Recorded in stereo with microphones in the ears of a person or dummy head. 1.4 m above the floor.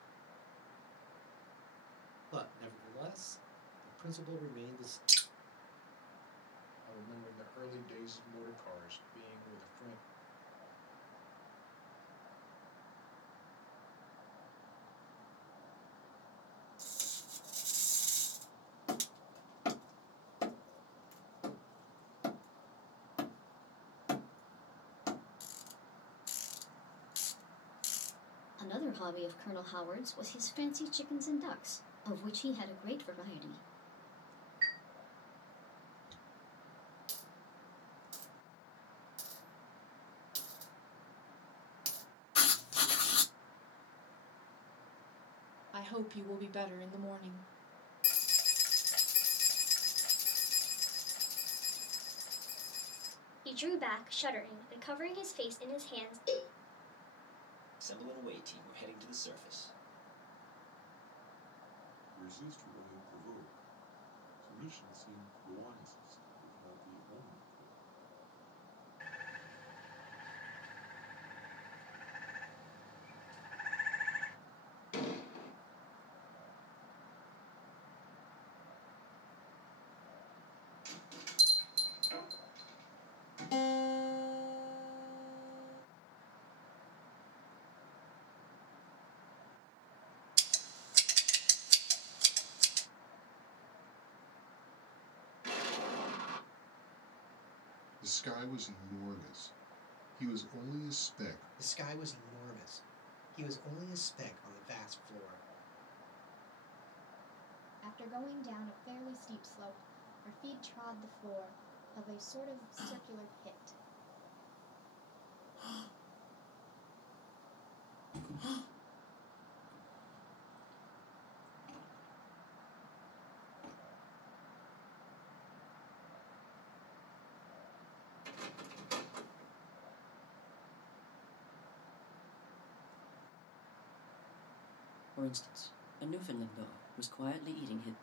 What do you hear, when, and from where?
2.3 s a man speaking: 70° right (ahead or behind), 0.9 m
5.1 s dripping: 40° right (ahead or behind), 1.7 m
6.9 s a man speaking: 50° left (ahead or behind), 1.1 m
16.8 s tape being pulled: 60° right (ahead or behind), 1.3 m
18.9 s hammering: 20° left (ahead or behind), 1.1 m
25.4 s a rattle: 70° left (ahead or behind), 0.6 m
28.6 s a woman speaking: 20° left (ahead or behind), 0.8 m
34.6 s a chime: 55° right (ahead or behind), 1.0 m
36.1 s a dropped coin: 35° right (ahead or behind), 1.6 m
42.4 s writing: 30° left (ahead or behind), 0.5 m
45.7 s a woman speaking: 30° right (ahead or behind), 0.8 m
48.0 s keys jangling: 45° left (ahead or behind), 0.9 m
53.5 s a woman speaking: 5° left (ahead or behind), 1.0 m
56.3 s a cowbell: 30° left (ahead or behind), 1.0 m
57.8 s a man speaking: 65° right (ahead or behind), 1.1 m
62.2 s a man speaking: 75° right (ahead or behind), 0.8 m
69.0 s a bird: 5° left (ahead or behind), 1.1 m
74.9 s an explosion: 45° left (ahead or behind), 1.3 m
80.8 s a bell: 55° right (ahead or behind), 1.4 m
83.5 s a guitar: 55° left (ahead or behind), 0.7 m
90.4 s scissors: 50° right (ahead or behind), 0.6 m
95.4 s an explosion: 50° right (ahead or behind), 1.2 m
98.0 s a man speaking: 45° right (ahead or behind), 1.5 m
101.6 s a man speaking: 40° left (ahead or behind), 1.2 m
107.8 s a woman speaking: 20° right (ahead or behind), 0.7 m
112.8 s a gasp: 65° left (ahead or behind), 0.7 m
118.1 s a thud: 40° right (ahead or behind), 1.7 m
128.2 s a rattle: 50° right (ahead or behind), 0.9 m
135.2 s a man speaking: 40° left (ahead or behind), 0.5 m